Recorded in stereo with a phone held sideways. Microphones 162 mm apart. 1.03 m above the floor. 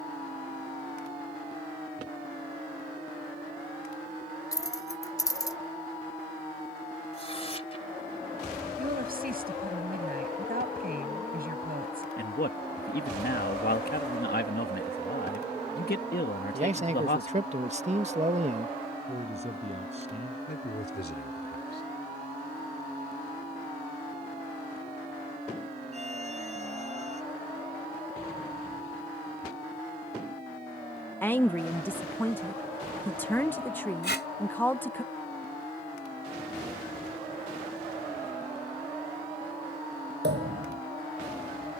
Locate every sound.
4.5 s keys jangling: 20° left (ahead or behind)
7.1 s tearing paper: 35° left (ahead or behind)
8.8 s a woman speaking: 60° right (ahead or behind)
12.2 s a man speaking: 70° left (ahead or behind)
16.5 s a man speaking: 40° right (ahead or behind)
19.1 s a man speaking: 40° right (ahead or behind)
20.5 s a man speaking: 70° left (ahead or behind)
25.9 s a violin: 40° right (ahead or behind)
31.2 s a woman speaking: 10° left (ahead or behind)
34.0 s tape being pulled: 80° left
40.2 s a pop: 85° right